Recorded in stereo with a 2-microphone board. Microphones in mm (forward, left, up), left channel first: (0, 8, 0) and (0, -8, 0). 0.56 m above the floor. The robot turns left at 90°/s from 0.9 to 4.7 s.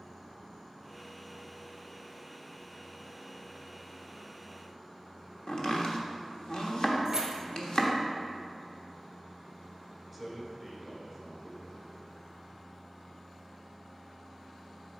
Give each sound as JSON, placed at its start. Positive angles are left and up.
{"t": 5.5, "sound": "chopping", "side_deg": 55, "distance_m": 1.1}
{"t": 7.0, "sound": "keys jangling", "side_deg": -35, "distance_m": 1.7}
{"t": 10.1, "sound": "a man speaking", "side_deg": 10, "distance_m": 2.5}